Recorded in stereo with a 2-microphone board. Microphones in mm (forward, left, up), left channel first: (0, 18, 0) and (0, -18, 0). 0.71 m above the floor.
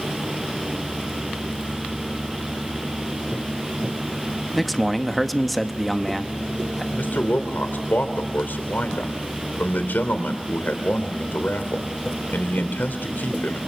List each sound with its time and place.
4.5 s a man speaking: 5° left (ahead or behind), 0.9 m
6.9 s a man speaking: 70° left (ahead or behind), 3 m